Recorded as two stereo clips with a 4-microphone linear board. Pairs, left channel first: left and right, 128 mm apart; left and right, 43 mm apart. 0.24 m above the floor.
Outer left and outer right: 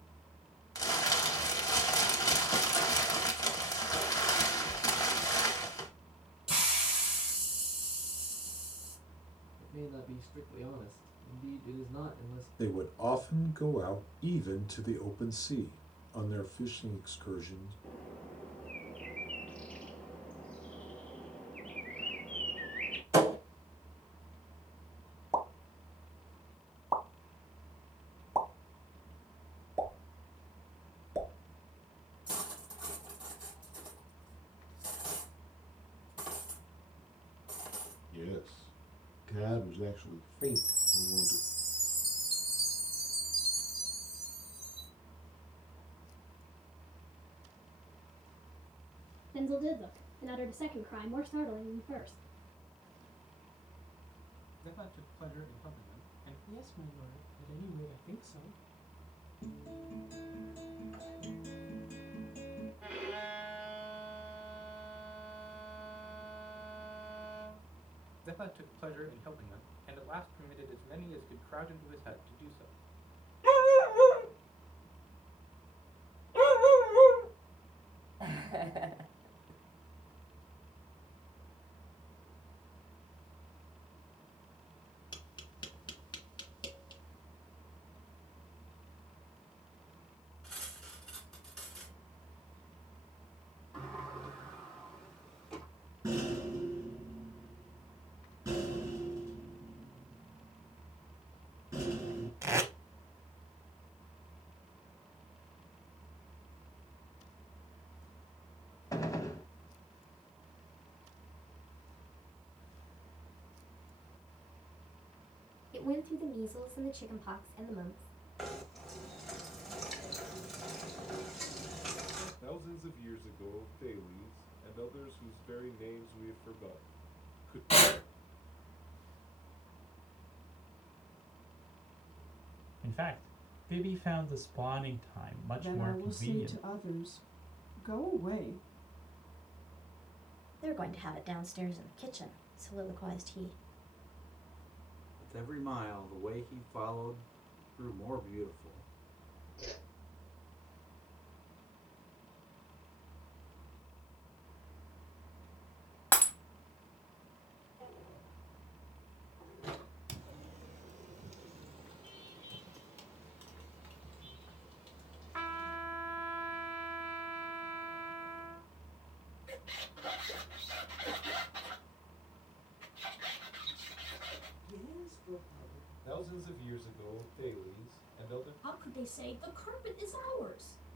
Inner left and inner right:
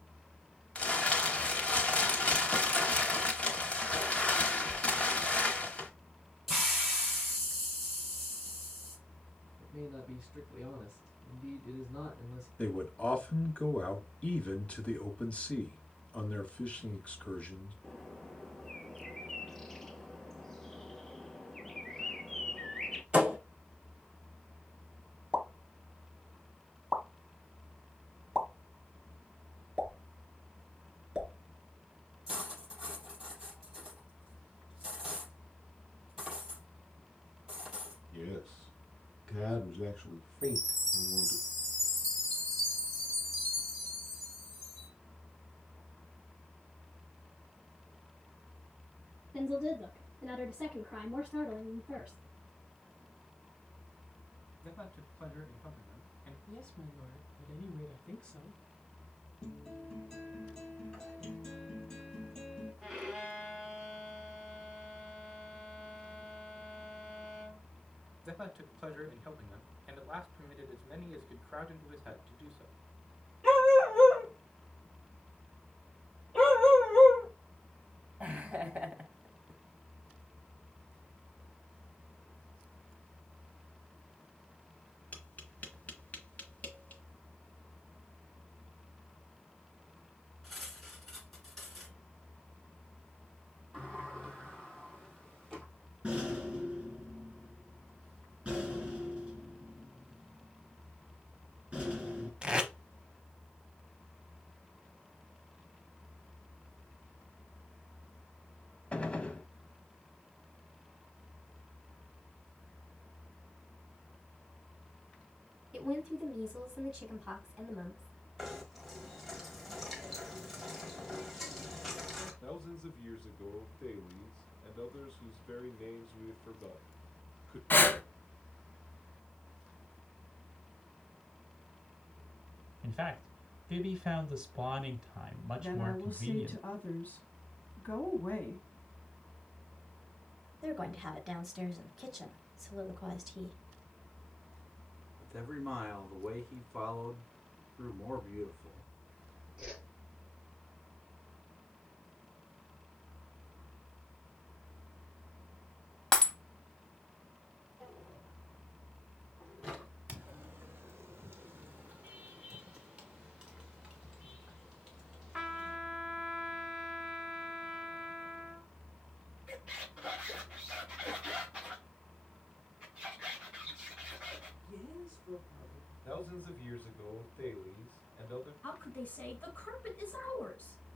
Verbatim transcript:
May not be strictly honest. Indeed, it is not unless... They would often go out even to the open sea on their fishing excursions. Yes, Dad was actually faint and wounded. Denzil did look, and uttered a second cry more startling than the first. I thought took pleasure in helping them. And yes, my lord. At any rate, I think so. Zephyr took pleasure in helping them, and at last permitted as many as could crowd into his hut to do so. It went through the measles and the chickenpox and the mumps. Thousands of years ago, Thales, and others whose very names we have forgotten, could... In fact, Phoebe found the spawning time much then more I will convenient. Say to others, go away. They're going to have it downstairs in the kitchen, soliloquized he. With every mile, the way he followed grew more beautiful. Thousands of years ago, Thales and other... How could they say, the carpet is ours?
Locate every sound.
0.8 s crumpling: 30° left (ahead or behind), 1.0 m
6.5 s a hiss: 5° right (ahead or behind), 2.5 m
9.6 s a man speaking: 15° right (ahead or behind), 2.5 m
12.6 s a man speaking: 30° left (ahead or behind), 1.2 m
17.8 s a bird: 10° left (ahead or behind), 0.8 m
23.1 s a thud: 25° right (ahead or behind), 1.6 m
25.3 s a pop: 25° right (ahead or behind), 1.1 m
32.3 s cutlery clinking: 10° right (ahead or behind), 4 m
38.1 s a man speaking: centre (ahead or behind), 1.6 m
40.4 s a chime: 5° right (ahead or behind), 2.5 m
49.3 s a woman speaking: 15° right (ahead or behind), 3 m
54.6 s a man speaking: 25° left (ahead or behind), 2 m
56.5 s a woman speaking: 10° left (ahead or behind), 3 m
59.4 s a guitar: 5° left (ahead or behind), 3 m
62.8 s a violin: 10° right (ahead or behind), 1.5 m
68.2 s a man speaking: 10° right (ahead or behind), 1.4 m
73.4 s a dog barking: 15° left (ahead or behind), 2 m
78.2 s laughter: 35° right (ahead or behind), 1.1 m
85.1 s tapping: 35° left (ahead or behind), 1.0 m
90.4 s cutlery clinking: 5° left (ahead or behind), 1.7 m
93.7 s a sliding door: 5° left (ahead or behind), 2.5 m
96.0 s a rattle: 25° right (ahead or behind), 2.5 m
102.4 s tape being pulled: 20° right (ahead or behind), 0.6 m
108.9 s a gunshot: 30° left (ahead or behind), 0.7 m
115.7 s a woman speaking: 15° right (ahead or behind), 3 m
118.4 s knocking: centre (ahead or behind), 1.3 m
122.4 s a man speaking: 15° left (ahead or behind), 1.3 m
127.7 s breathing: 50° left (ahead or behind), 0.7 m
132.8 s a man speaking: 20° right (ahead or behind), 1.2 m
135.6 s a woman speaking: 35° left (ahead or behind), 1.7 m
140.6 s a woman speaking: 5° right (ahead or behind), 1.3 m
145.2 s a man speaking: 5° left (ahead or behind), 1.9 m
149.6 s a whoosh: 20° right (ahead or behind), 3 m
156.1 s breaking glass: 15° left (ahead or behind), 0.9 m
157.8 s a drawer: 5° left (ahead or behind), 3.5 m
160.1 s footsteps: 45° right (ahead or behind), 0.8 m; by 165.8 s 5° right (ahead or behind), 3 m
165.3 s a trumpet: 15° right (ahead or behind), 0.8 m
169.5 s a squeak: 15° right (ahead or behind), 3 m
174.6 s a woman speaking: 5° right (ahead or behind), 2.5 m
176.1 s a man speaking: 40° left (ahead or behind), 1.5 m
178.6 s a woman speaking: 30° left (ahead or behind), 1.6 m